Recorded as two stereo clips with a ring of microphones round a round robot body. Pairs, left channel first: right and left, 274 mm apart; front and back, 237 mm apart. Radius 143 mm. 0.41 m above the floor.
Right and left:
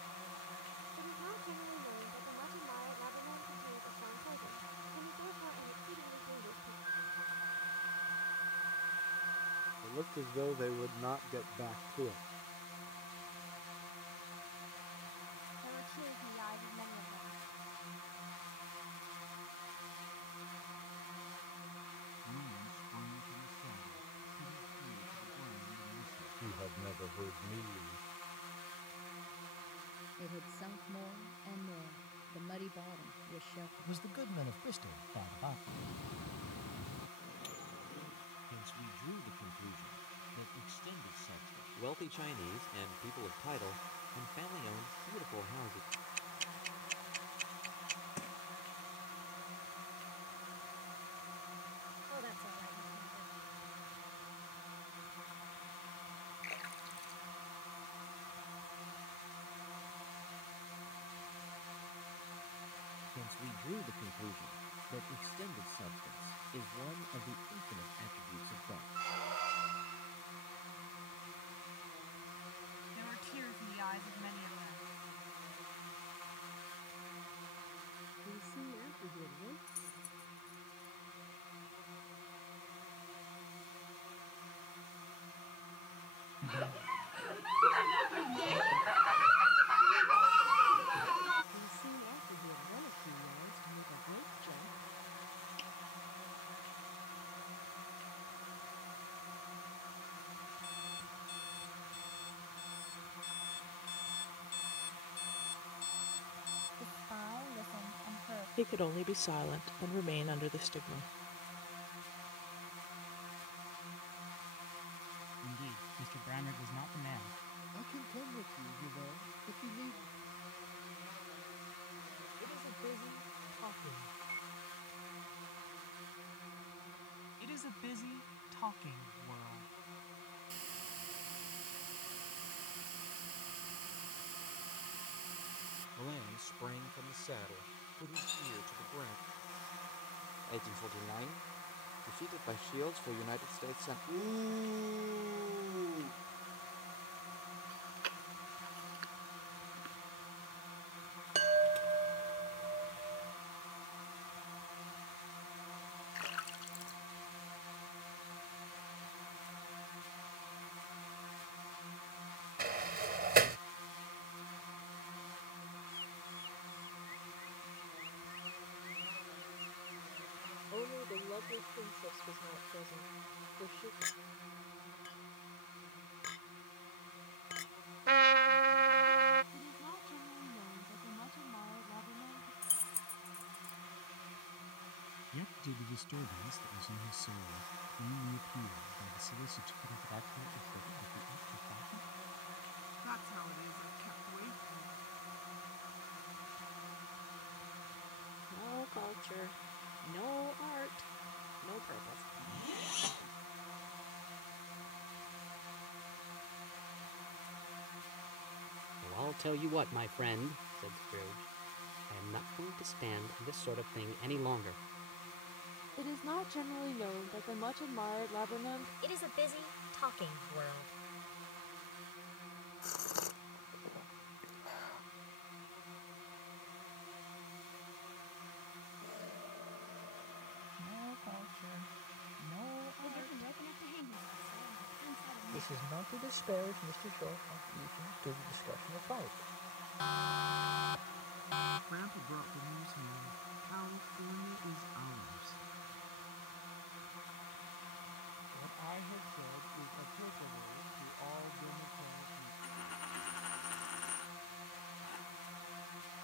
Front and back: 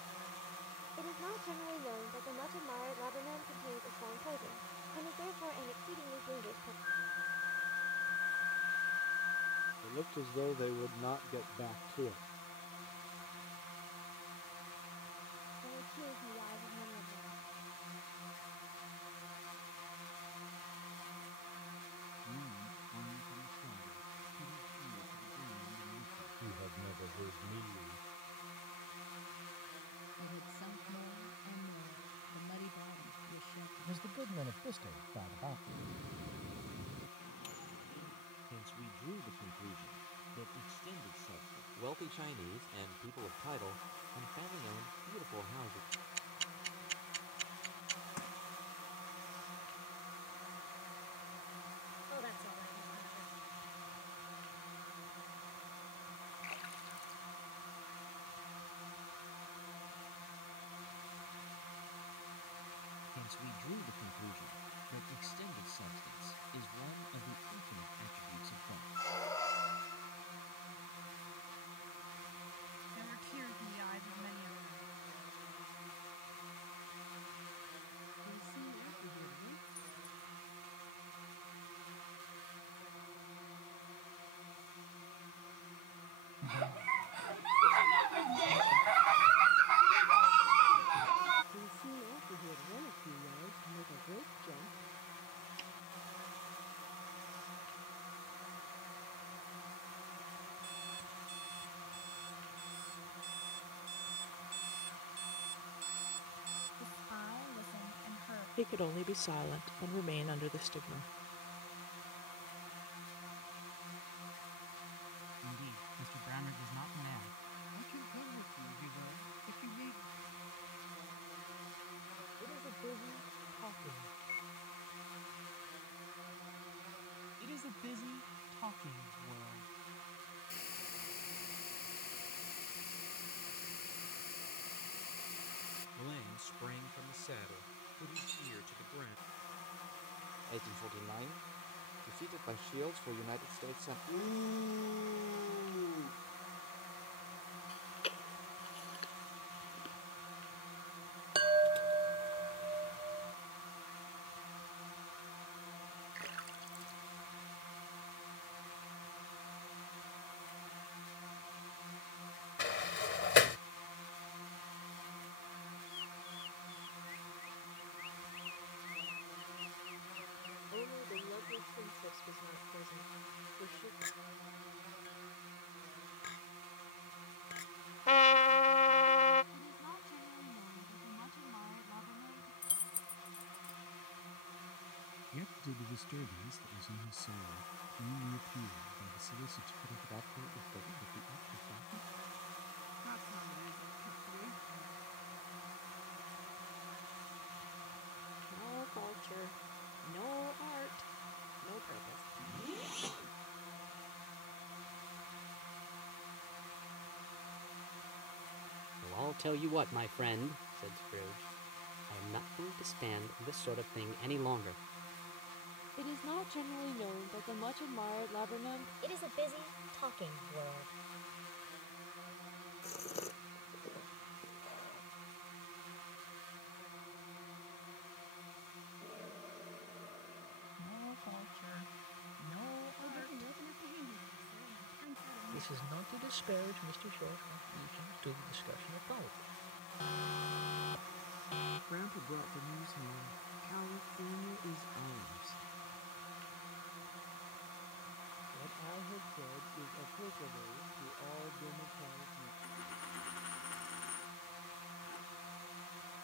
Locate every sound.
1.0 s a woman speaking: 95° left
6.8 s a flute: 15° left
9.8 s a man speaking: 25° left
15.6 s a woman speaking: 70° right
22.2 s a man speaking: 75° right
26.4 s a man speaking: 170° right
30.2 s a woman speaking: straight ahead
33.8 s a man speaking: 105° right
35.7 s a hiss: 125° right
37.2 s a microwave: 40° right
38.5 s a man speaking: 70° right
41.8 s a man speaking: 130° right
45.9 s ticking: 150° left
48.2 s crushing: 25° right
52.1 s a woman speaking: 40° left
56.4 s a splash: 35° right
63.1 s a man speaking: 5° right
69.0 s a squeak: 75° left
73.0 s a woman speaking: 125° right
78.2 s a woman speaking: 10° right
79.7 s keys jangling: 75° right
86.4 s a giggle: straight behind
91.5 s a woman speaking: 75° right
95.6 s a snare drum: 155° right
100.6 s an alarm clock: 145° right
106.8 s a woman speaking: 15° left
108.6 s a woman speaking: 40° right
115.4 s a man speaking: 150° right
117.7 s a man speaking: 15° right
122.4 s a woman speaking: 75° right
124.2 s a microwave: 10° left
127.4 s a woman speaking: 110° right
130.5 s a hiss: 50° left
136.0 s a man speaking: 20° right
138.2 s dishes clattering: 135° right
140.5 s a man speaking: 140° right
144.1 s a shout: 25° left
147.7 s chewing: 65° left
151.3 s a chime: 130° left
156.2 s a splash: 120° right
162.6 s a sliding door: 35° left
165.9 s a bird: 10° right
170.7 s a woman speaking: 20° right
174.0 s a clink: 45° right
178.1 s a trumpet: 50° left
179.5 s a woman speaking: 15° right
182.6 s keys jangling: 25° right
185.3 s a man speaking: 55° right
189.8 s a man speaking: 85° right
193.0 s a woman speaking: 125° right
198.5 s a woman speaking: 45° right
202.4 s a zipper: 90° right
209.0 s a man speaking: 140° left
216.0 s a woman speaking: 30° right
219.0 s a woman speaking: 115° right
222.8 s a gasp: 70° right
229.0 s an explosion: 95° right
230.8 s a woman speaking: 30° left
233.0 s a woman speaking: 120° right
235.5 s a man speaking: 170° left
240.0 s a siren: 65° right; by 241.8 s 70° right
241.9 s a woman speaking: 50° left
248.5 s a man speaking: 75° right
252.6 s a dropped coin: 50° right